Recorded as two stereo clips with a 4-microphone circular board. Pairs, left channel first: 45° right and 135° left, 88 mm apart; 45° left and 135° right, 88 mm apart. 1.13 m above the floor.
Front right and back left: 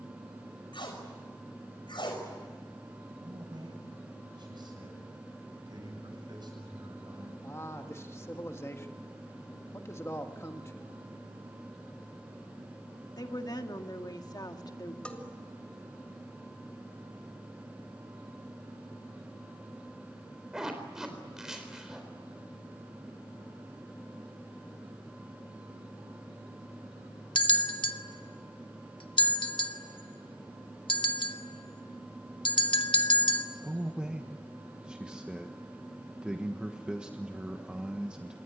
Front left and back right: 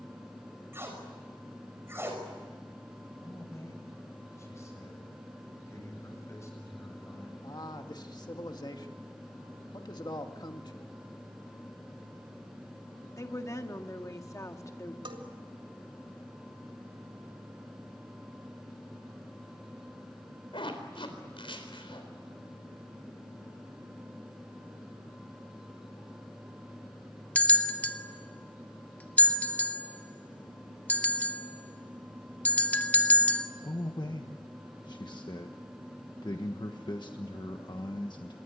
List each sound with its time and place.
0.7 s tape being pulled: 75° right, 6 m
3.2 s a man speaking: 100° left, 7.5 m
7.4 s a man speaking: 10° left, 1.9 m
13.2 s a woman speaking: 5° right, 2 m
15.1 s a bell: 125° right, 3 m
20.5 s a zipper: 50° left, 4 m
27.4 s a bell: 30° right, 1.6 m
33.6 s a man speaking: 55° left, 1.3 m